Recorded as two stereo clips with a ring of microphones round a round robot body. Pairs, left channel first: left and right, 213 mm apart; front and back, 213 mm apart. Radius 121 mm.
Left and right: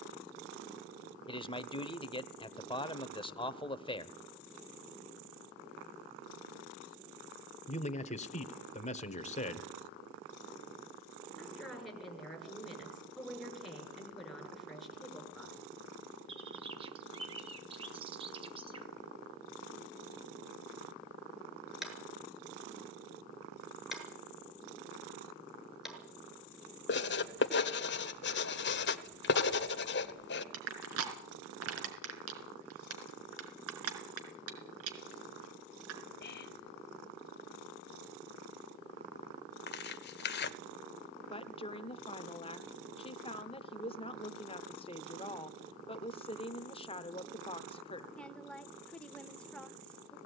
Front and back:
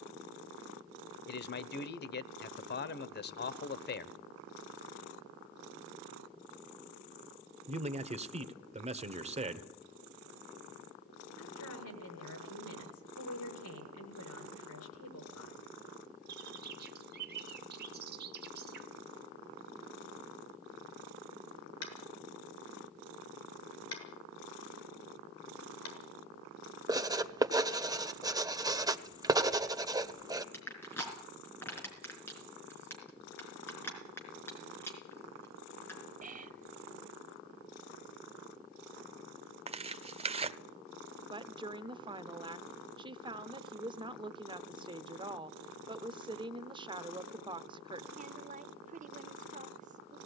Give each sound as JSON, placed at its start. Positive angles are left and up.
{"t": 1.3, "sound": "a man speaking", "azimuth_deg": 25, "distance_m": 1.3}
{"t": 7.7, "sound": "a man speaking", "azimuth_deg": 135, "distance_m": 1.3}
{"t": 11.4, "sound": "a woman speaking", "azimuth_deg": 0, "distance_m": 6.5}
{"t": 16.3, "sound": "a bird", "azimuth_deg": -150, "distance_m": 1.6}
{"t": 21.8, "sound": "tapping", "azimuth_deg": 0, "distance_m": 7.5}
{"t": 26.9, "sound": "writing", "azimuth_deg": 110, "distance_m": 1.2}
{"t": 30.5, "sound": "crushing", "azimuth_deg": -80, "distance_m": 4.5}
{"t": 36.2, "sound": "whispering", "azimuth_deg": 130, "distance_m": 2.5}
{"t": 39.7, "sound": "tearing paper", "azimuth_deg": 120, "distance_m": 0.8}
{"t": 41.3, "sound": "a woman speaking", "azimuth_deg": 130, "distance_m": 1.1}
{"t": 48.2, "sound": "a woman speaking", "azimuth_deg": 170, "distance_m": 1.4}